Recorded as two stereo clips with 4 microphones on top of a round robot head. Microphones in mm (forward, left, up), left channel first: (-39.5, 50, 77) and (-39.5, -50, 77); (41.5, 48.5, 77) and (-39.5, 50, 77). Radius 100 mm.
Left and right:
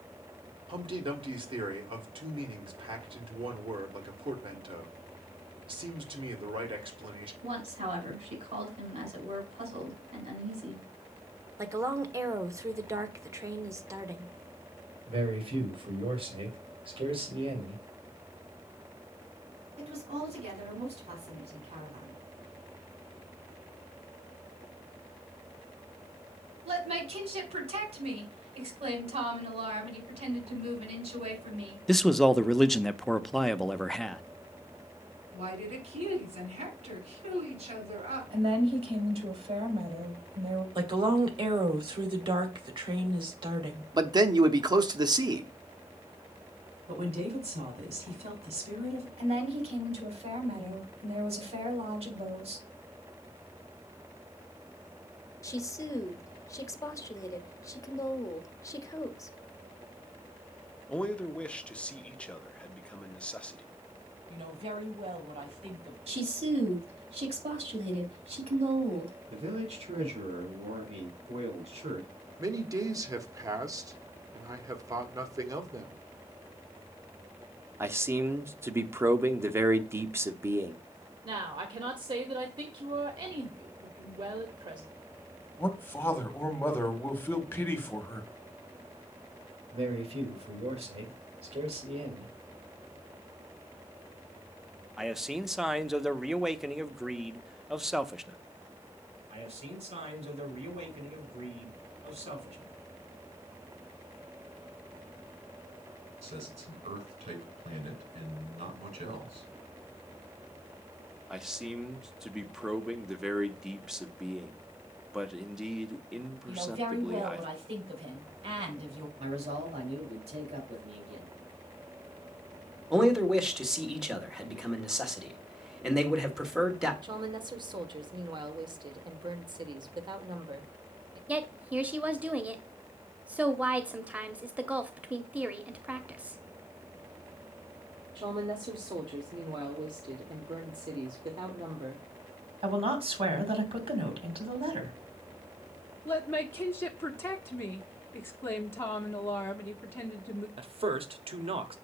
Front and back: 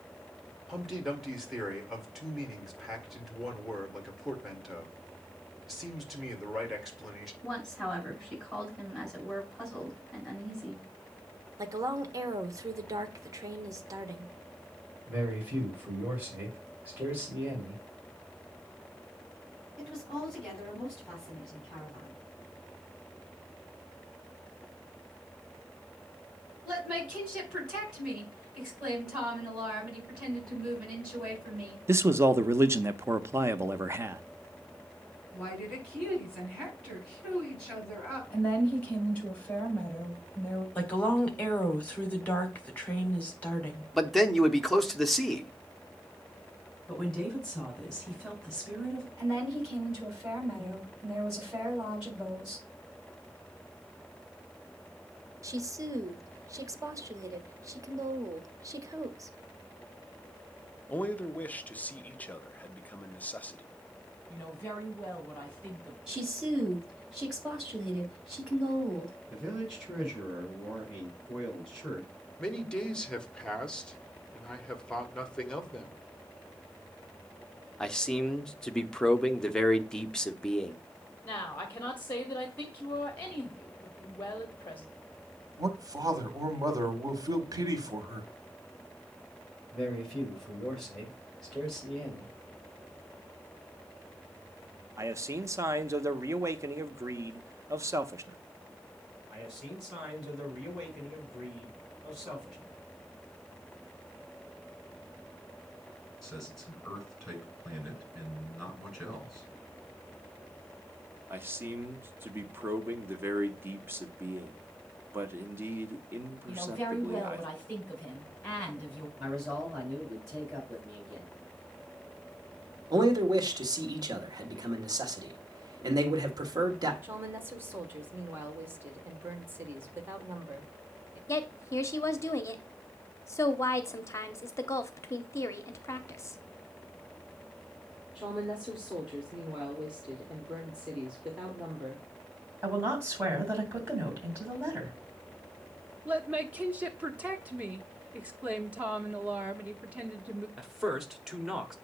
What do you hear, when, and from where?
0.7 s a man speaking: 95° right, 2 m
7.4 s a woman speaking: 90° right, 5 m
11.6 s a woman speaking: 145° right, 1.3 m
15.1 s a man speaking: 115° right, 3 m
19.8 s a woman speaking: 90° right, 5.5 m
26.6 s a woman speaking: 95° right, 4 m
31.9 s a man speaking: 175° left, 0.8 m
35.3 s a woman speaking: 85° right, 5 m
38.3 s a woman speaking: 75° right, 2.5 m
40.8 s a woman speaking: 70° right, 1.9 m
43.9 s a man speaking: 90° right, 1.0 m
46.9 s a woman speaking: 90° right, 5 m
49.2 s a woman speaking: 95° right, 4 m
55.4 s a woman speaking: 140° left, 1.3 m
60.9 s a man speaking: 35° left, 0.9 m
64.3 s a woman speaking: 70° right, 2.5 m
66.1 s a woman speaking: 95° right, 3 m
69.3 s a man speaking: 90° right, 4.5 m
72.4 s a man speaking: 75° right, 1.2 m
77.8 s a man speaking: 75° right, 0.8 m
81.2 s a woman speaking: 60° right, 1.2 m
85.6 s a man speaking: 155° left, 1.8 m
89.7 s a man speaking: 90° right, 3.5 m
95.0 s a man speaking: 175° right, 0.8 m
99.3 s a man speaking: 95° right, 4 m
106.2 s a man speaking: 90° right, 6.5 m
111.3 s a man speaking: 170° right, 1.2 m
116.5 s a woman speaking: 75° right, 2.5 m
119.2 s a man speaking: 95° right, 4.5 m
122.9 s a man speaking: 175° right, 1.8 m
127.0 s a woman speaking: 120° right, 1.5 m
131.3 s a woman speaking: 20° right, 0.8 m
138.2 s a woman speaking: 105° right, 1.7 m
142.6 s a woman speaking: 115° right, 3 m
146.1 s a woman speaking: 130° left, 1.2 m
150.6 s a man speaking: 95° right, 1.3 m